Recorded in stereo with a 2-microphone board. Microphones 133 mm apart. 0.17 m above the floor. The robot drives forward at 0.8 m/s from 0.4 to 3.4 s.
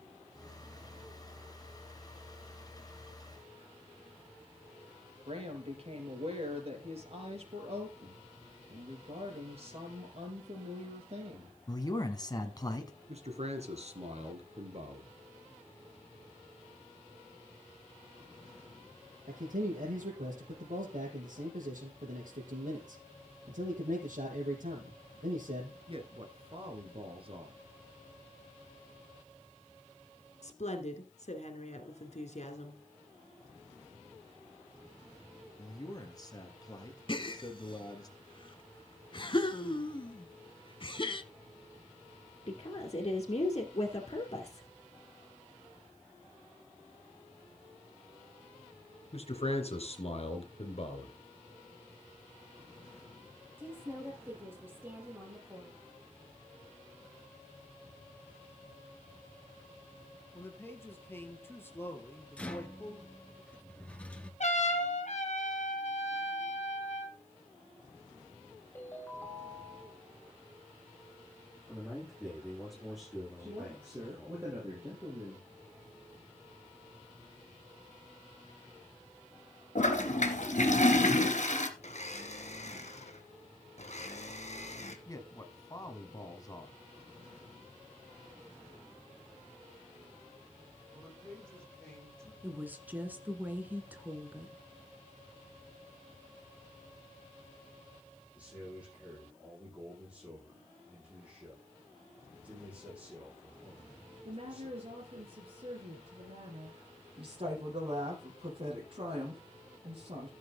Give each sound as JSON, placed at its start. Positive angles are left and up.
{"t": 5.3, "sound": "a woman speaking", "side_deg": -50, "distance_m": 5.0}
{"t": 11.7, "sound": "a man speaking", "side_deg": 30, "distance_m": 1.4}
{"t": 13.1, "sound": "a man speaking", "side_deg": -55, "distance_m": 3.0}
{"t": 19.3, "sound": "a man speaking", "side_deg": -75, "distance_m": 4.5}
{"t": 25.9, "sound": "a man speaking", "side_deg": -45, "distance_m": 2.5}
{"t": 30.4, "sound": "a woman speaking", "side_deg": 60, "distance_m": 2.5}
{"t": 35.6, "sound": "a man speaking", "side_deg": 30, "distance_m": 3.0}
{"t": 37.1, "sound": "a gasp", "side_deg": 40, "distance_m": 1.2}
{"t": 42.5, "sound": "a woman speaking", "side_deg": 40, "distance_m": 3.0}
{"t": 49.1, "sound": "a man speaking", "side_deg": 50, "distance_m": 2.5}
{"t": 53.6, "sound": "a woman speaking", "side_deg": -15, "distance_m": 6.0}
{"t": 60.3, "sound": "a man speaking", "side_deg": 15, "distance_m": 3.0}
{"t": 62.4, "sound": "a rattle", "side_deg": 10, "distance_m": 2.0}
{"t": 64.4, "sound": "a trumpet", "side_deg": 60, "distance_m": 2.0}
{"t": 68.8, "sound": "a ringtone", "side_deg": 15, "distance_m": 6.0}
{"t": 71.7, "sound": "a man speaking", "side_deg": 0, "distance_m": 9.5}
{"t": 73.4, "sound": "a man speaking", "side_deg": -15, "distance_m": 6.0}
{"t": 79.8, "sound": "a toilet flushing", "side_deg": 65, "distance_m": 2.5}
{"t": 81.8, "sound": "a blender", "side_deg": 55, "distance_m": 1.6}
{"t": 85.1, "sound": "a man speaking", "side_deg": 25, "distance_m": 1.8}
{"t": 90.9, "sound": "a man speaking", "side_deg": 5, "distance_m": 9.5}
{"t": 92.4, "sound": "a woman speaking", "side_deg": -15, "distance_m": 2.0}
{"t": 98.3, "sound": "a man speaking", "side_deg": -10, "distance_m": 8.5}
{"t": 104.2, "sound": "a woman speaking", "side_deg": -45, "distance_m": 3.5}
{"t": 107.2, "sound": "a woman speaking", "side_deg": -45, "distance_m": 5.5}